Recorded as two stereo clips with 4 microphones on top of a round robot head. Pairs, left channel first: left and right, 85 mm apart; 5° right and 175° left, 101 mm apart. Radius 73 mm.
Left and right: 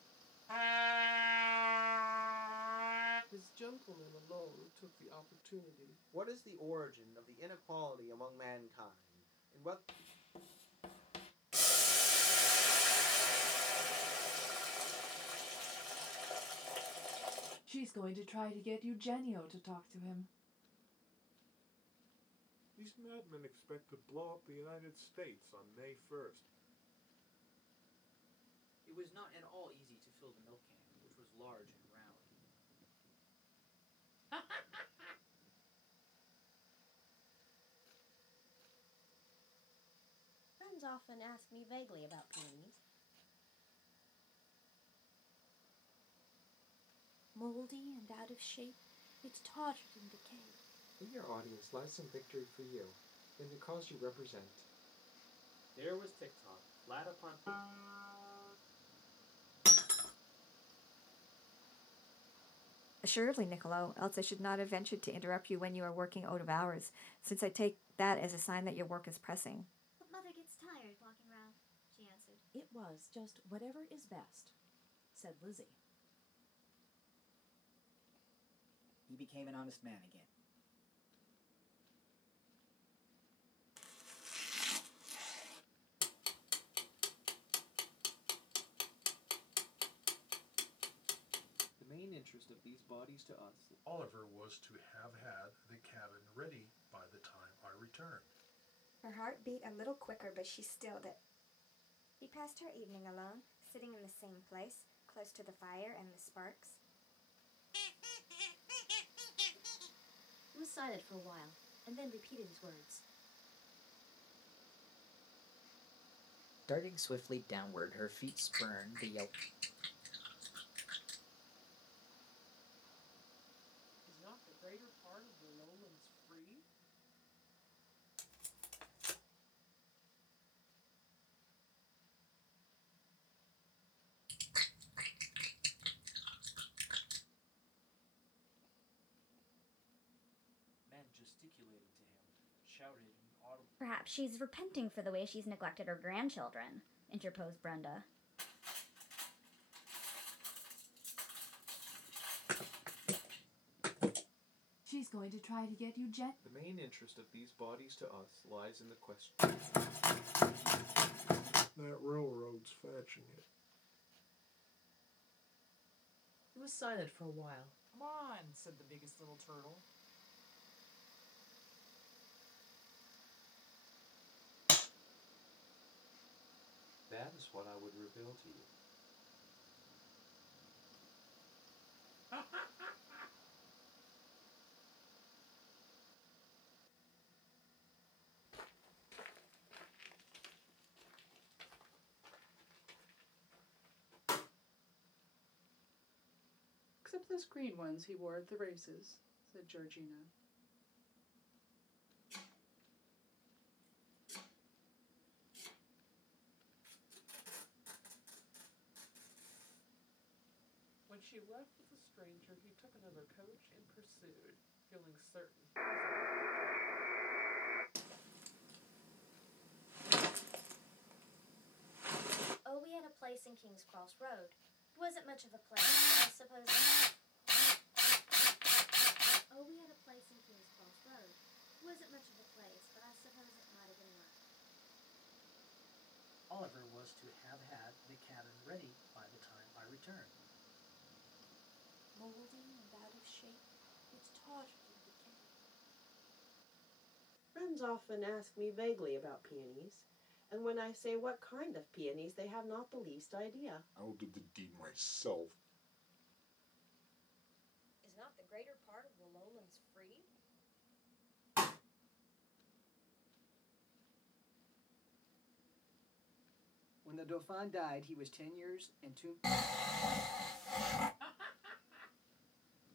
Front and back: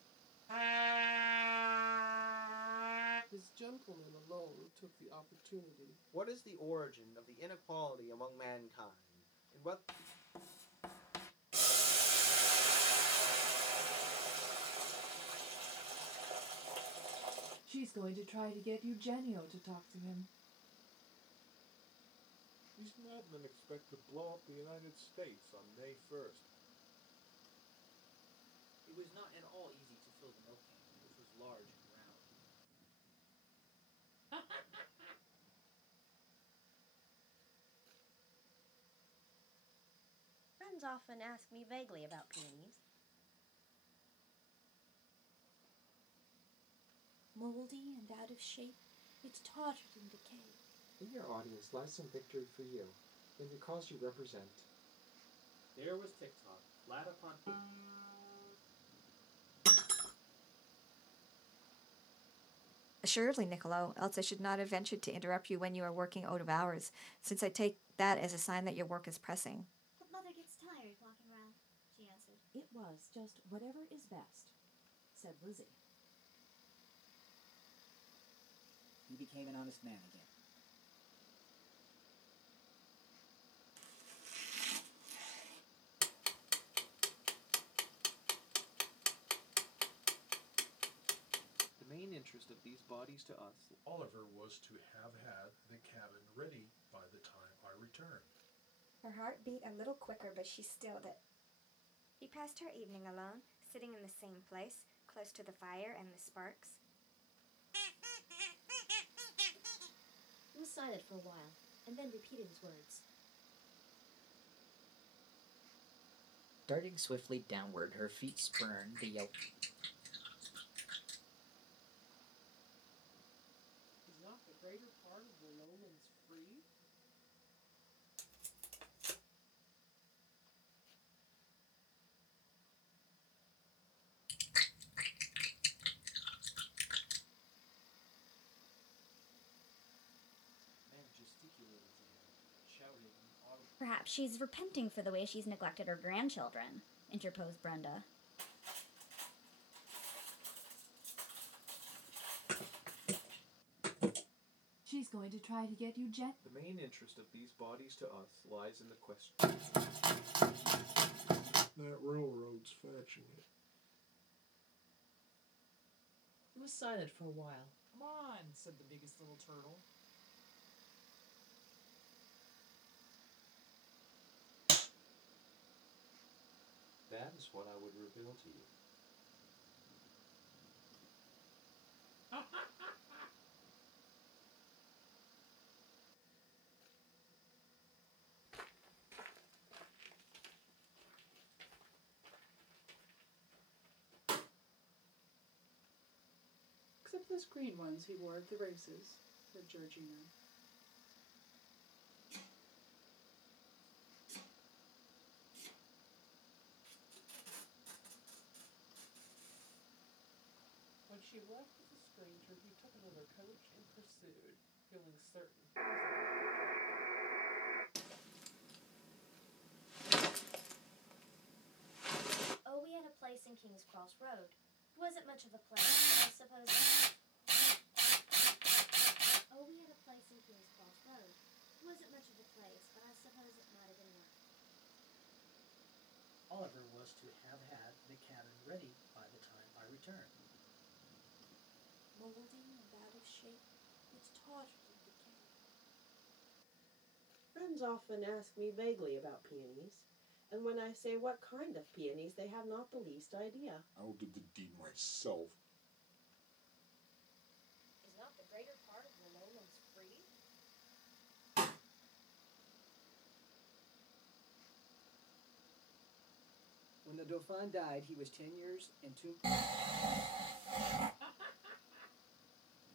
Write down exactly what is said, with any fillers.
This gentleman alone took the opportunity. What is the origin of the inequality among mankind? And what... She's going to try to get Eugenio to talk to him. These madmen expect to blow up the United States on May first. It was not at all easy to fill the milk can, which was large and round. Friends often ask me vaguely about peonies. Moldy and out of shape, it's tottered in decay. In your audience lies some victory for you, in the cause you represent. There was Tick-Tock, flat upon... Assuredly, Niccolo, else I should not have ventured to interrupt you when you are working out of hours, since I take that as a sign that your work is pressing. But Mother gets tired walking around, she answered. It was just whatever is best, said Lizzie. He became an honest man again. The main interest of these bodies to us... Oliver was to have had the cabin ready by the time I returned. Her heart beat a little quicker, but she stilled it. She passed her evening alone, sitting in the same place, close to the fire and the sparks. He was silent for a while, and then repeated his words. Darting swiftly downward, her feet spurned the yellow... Is not the greater part of the lowlands free? Gesticulated to him, shouting audibly. Perhaps she's repenting for the way she's neglected her grandchildren, interposed Brenda. She's going to try to get Eugenio. The main interest of these bodies to us lies in the question. That railroad's fetching it. He was silent for a while. Come on, said the biggest little turtle. That is what I would reveal to you. Except those green ones he wore at the races, said Georgina. When she left with the stranger, he took another coach and pursued, feeling certain. Oh, we had a place in King's Cross Road. It wasn't much of a place, but I suppose... Oh, we had a place in King's Cross Road. It wasn't much of a place, but I suppose it might have been enough. Oliver was to have had the cabin ready by the time I returned. Moldy and out of shape, it's tottered in decay. Friends often ask me vaguely about peonies, and when I say what kind of peonies, they have not the least idea. I'll do the deed myself. Is not the greater part of the lowlands free? When the Dauphin died, he was ten years and two...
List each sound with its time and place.
0.5 s a trumpet: 170° right, 4.5 m
3.3 s a woman speaking: 160° left, 1.5 m
6.1 s a man speaking: 45° right, 0.9 m
9.9 s writing: 50° left, 0.5 m
11.5 s boiling: straight behind, 2.5 m
17.7 s a woman speaking: 165° left, 1.2 m
22.8 s a man speaking: 155° right, 2.5 m
28.9 s a man speaking: straight behind, 2 m
34.3 s laughter: 175° right, 1.4 m
40.6 s a woman speaking: 90° left, 1.1 m
42.1 s cutlery clinking: 160° right, 4 m
47.4 s a woman speaking: 165° left, 1.3 m
51.0 s a man speaking: 160° left, 1.3 m
55.8 s a man speaking: 165° right, 1.6 m
57.5 s a piano: 165° right, 4 m
59.6 s breaking glass: 160° right, 3 m
63.0 s a woman speaking: 90° left, 0.5 m
70.0 s a woman speaking: 165° left, 2.5 m
72.5 s a woman speaking: 175° right, 0.8 m
79.1 s a man speaking: 175° right, 3.5 m
83.8 s chopping: 175° right, 0.7 m
86.0 s ticking: 70° left, 1.0 m
91.8 s a man speaking: 70° left, 0.8 m
93.9 s a man speaking: 165° right, 3 m
99.0 s a woman speaking: 175° left, 1.7 m
102.2 s a woman speaking: 95° left, 1.1 m
107.7 s a squeak: 110° left, 0.6 m
110.5 s a woman speaking: 170° right, 2.5 m
116.7 s a man speaking: 135° left, 0.9 m
118.3 s chewing: 165° right, 2.5 m
124.1 s a woman speaking: 170° right, 4.5 m
128.2 s tape being pulled: 170° left, 2.5 m
134.3 s chewing: 35° right, 0.9 m
140.9 s a man speaking: 175° right, 4 m
143.8 s a woman speaking: 10° right, 0.8 m
148.4 s cutlery clinking: 175° left, 3.5 m
152.5 s a thud: 160° right, 2 m
154.9 s a woman speaking: 135° left, 1.3 m
156.4 s a man speaking: 155° right, 1.5 m
159.4 s chopping: 150° left, 0.9 m
161.8 s a man speaking: 160° left, 1.7 m
166.6 s a woman speaking: 160° right, 3.5 m
167.9 s a woman speaking: 155° right, 1.6 m
174.7 s a clap: 160° left, 1.4 m
177.1 s a man speaking: 155° right, 2 m
182.3 s laughter: 150° right, 2 m
188.4 s footsteps: 75° left, 1.0 m; by 194.2 s 170° right, 4 m
194.3 s a pop: 145° left, 1.0 m
197.1 s a woman speaking: 165° right, 2 m
202.3 s chopping: 175° right, 4 m
206.8 s tape being pulled: 155° right, 2.5 m
211.1 s a woman speaking: 165° right, 4 m
215.8 s a buzzer: 175° right, 1.9 m
217.9 s a whoosh: 90° right, 0.8 m
222.7 s a woman speaking: straight behind, 3 m
225.8 s a drill: 170° left, 1.7 m
229.5 s a woman speaking: 165° left, 2.5 m
236.5 s a man speaking: 165° right, 3 m
242.1 s a woman speaking: 165° right, 2 m
247.6 s a woman speaking: 175° right, 2.5 m
254.0 s a man speaking: 165° right, 1.7 m
258.0 s a woman speaking: 175° left, 4 m
261.6 s a pop: 155° right, 2.5 m
267.1 s a man speaking: 170° right, 1.5 m
269.4 s snoring: 175° left, 1.7 m
271.2 s laughter: 175° left, 3 m